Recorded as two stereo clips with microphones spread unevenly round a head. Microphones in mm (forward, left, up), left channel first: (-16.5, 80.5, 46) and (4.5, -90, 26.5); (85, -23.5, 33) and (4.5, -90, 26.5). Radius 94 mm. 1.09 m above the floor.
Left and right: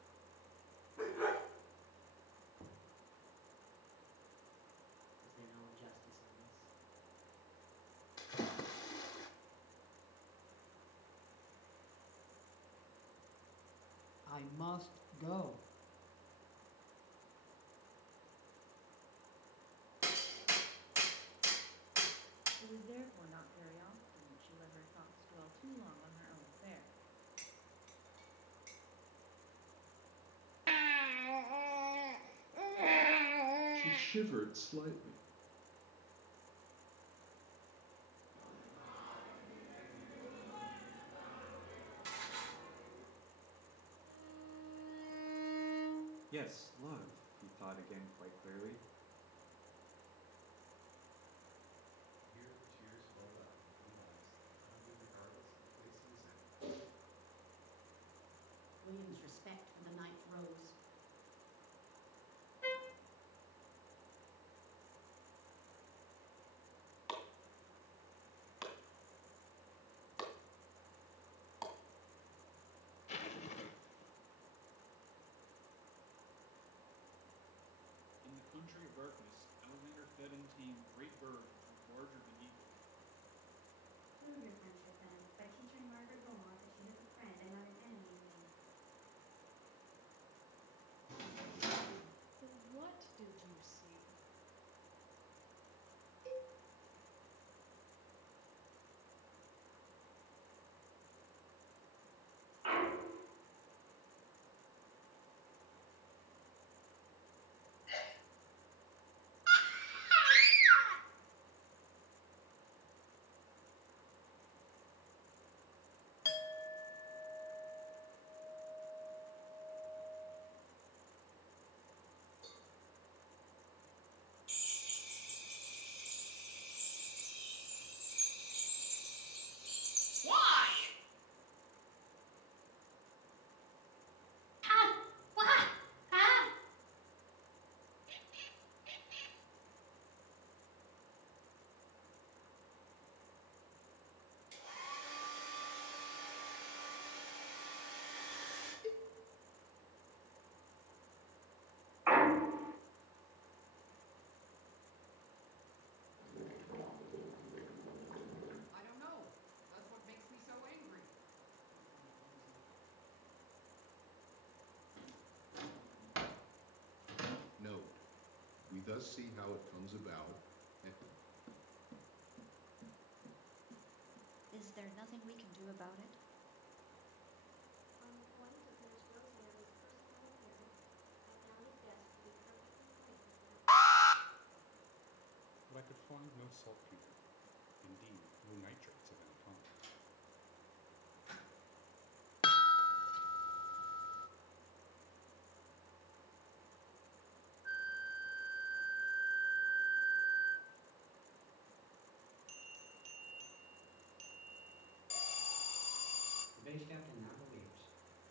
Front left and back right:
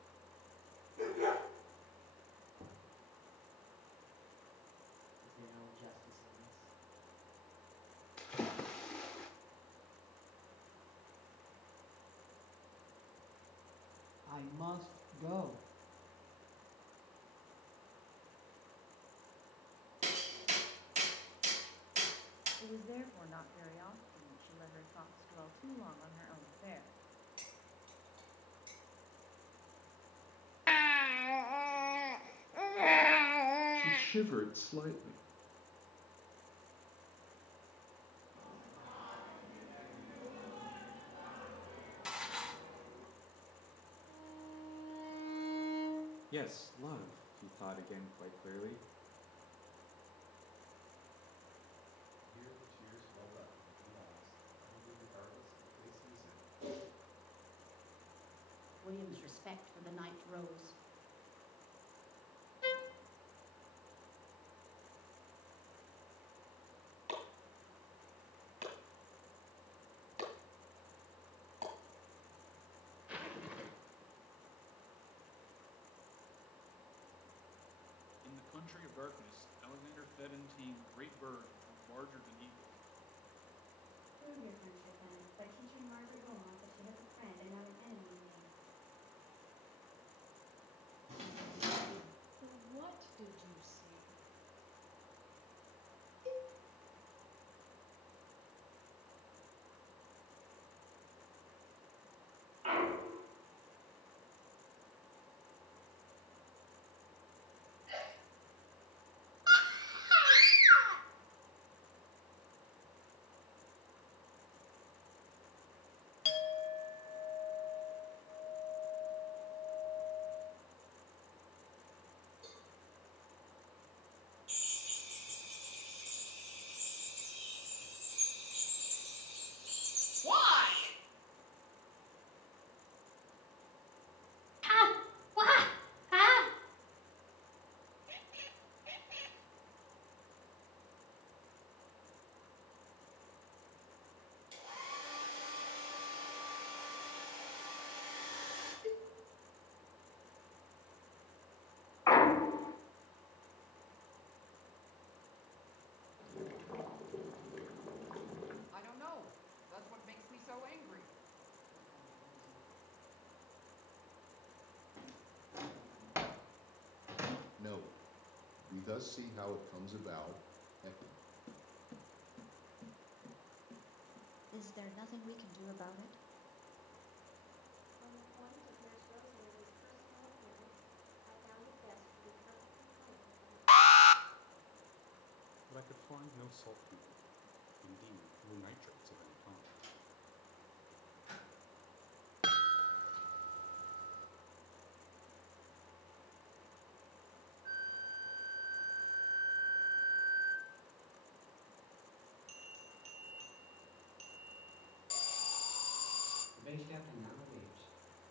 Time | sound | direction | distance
1.0 | a dog barking | 165° right | 3.5 m
2.6 | knocking | 130° right | 1.9 m
5.2 | a man speaking | 140° right | 3 m
8.2 | a splash | 105° left | 0.7 m
14.3 | a man speaking | 160° left | 1.0 m
20.0 | hammering | 160° right | 1.2 m
22.6 | a woman speaking | 25° right | 1.4 m
27.4 | cutlery clinking | 100° right | 1.9 m
30.7 | a baby crying | 30° right | 0.6 m
33.8 | a woman speaking | 30° right | 1.3 m
38.4 | singing | 120° right | 5.5 m
42.0 | dishes clattering | 55° right | 1.0 m
44.0 | a violin | 125° right | 2 m
46.3 | a man speaking | 15° right | 1.0 m
52.2 | a man speaking | 95° right | 5.5 m
56.6 | a whoosh | 140° right | 3.5 m
58.8 | a woman speaking | 60° right | 2.0 m
62.6 | a trumpet | 30° left | 0.5 m
67.1 | chopping | 175° right | 2.0 m
73.1 | a zipper | 145° left | 0.7 m
78.2 | a man speaking | 40° right | 1.6 m
84.2 | a woman speaking | 100° right | 4 m
91.1 | a crack | 130° right | 5 m
92.4 | a woman speaking | 130° right | 1.9 m
96.2 | a cowbell | 120° right | 2 m
102.6 | a clunk | 140° right | 3 m
107.9 | a sneeze | 155° left | 0.8 m
109.5 | a scream | 90° right | 1.3 m
116.2 | a clink | 25° left | 1.1 m
122.4 | a cowbell | 115° right | 6.5 m
124.5 | a drill | 175° right | 2.5 m
130.2 | a shout | 90° right | 3 m
134.6 | a scream | 60° right | 2.5 m
138.1 | a squeak | 70° right | 0.7 m
144.5 | a hair dryer | 105° right | 4.5 m
148.8 | a cowbell | straight behind | 1.6 m
152.1 | a clunk | 10° right | 0.9 m
156.2 | boiling | 45° right | 2.5 m
158.7 | a woman speaking | 65° right | 2.5 m
165.0 | a drawer | 75° right | 1.6 m
167.6 | a man speaking | 90° right | 1.7 m
171.0 | footsteps | 10° left | 1.4 m
174.5 | a woman speaking | 5° right | 0.9 m
178.0 | a woman speaking | 80° right | 4 m
183.7 | an alarm | 25° left | 0.5 m
185.7 | a man speaking | 60° left | 0.8 m
189.6 | a microwave | 135° right | 5 m
192.4 | a chime | 160° left | 0.5 m
197.7 | a flute | 165° right | 0.5 m
202.5 | a bell | 130° right | 2 m
205.1 | an alarm | 50° left | 0.9 m
206.6 | a man speaking | 130° right | 3.5 m